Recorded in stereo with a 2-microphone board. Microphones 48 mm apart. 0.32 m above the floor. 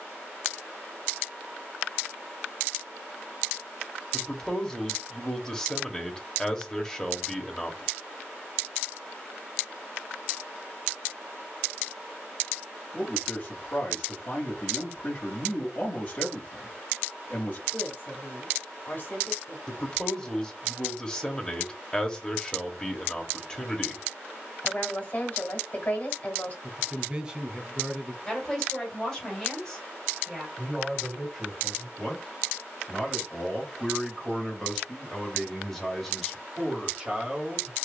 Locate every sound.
4.1 s a man speaking: 15° left (ahead or behind), 0.9 m
12.9 s a man speaking: 25° left (ahead or behind), 1.6 m
17.7 s a woman speaking: 50° left (ahead or behind), 1.4 m
19.7 s a man speaking: 15° left (ahead or behind), 0.9 m
24.6 s a woman speaking: 40° left (ahead or behind), 1.9 m
26.6 s a man speaking: 20° right (ahead or behind), 1.0 m
28.2 s a woman speaking: 15° left (ahead or behind), 1.7 m
30.6 s a man speaking: centre (ahead or behind), 2.0 m
32.0 s a man speaking: 5° left (ahead or behind), 1.7 m
36.6 s a man speaking: 20° right (ahead or behind), 1.8 m